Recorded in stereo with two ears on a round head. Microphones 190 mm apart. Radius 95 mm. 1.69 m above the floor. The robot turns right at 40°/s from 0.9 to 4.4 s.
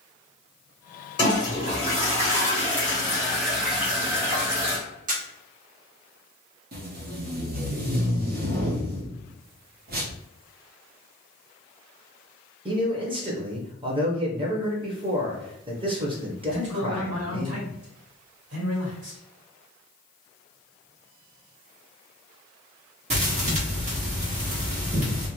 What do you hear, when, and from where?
1.2 s a toilet flushing: 25° left (ahead or behind), 1.5 m; by 4.8 s 15° right (ahead or behind), 1.5 m
5.1 s a camera shutter: 45° right (ahead or behind), 1.2 m
6.7 s tape being pulled: 50° right (ahead or behind), 0.8 m
12.7 s a man speaking: 25° right (ahead or behind), 0.7 m
16.5 s a man speaking: 85° right, 1.6 m
23.1 s a thud: 35° right (ahead or behind), 1.4 m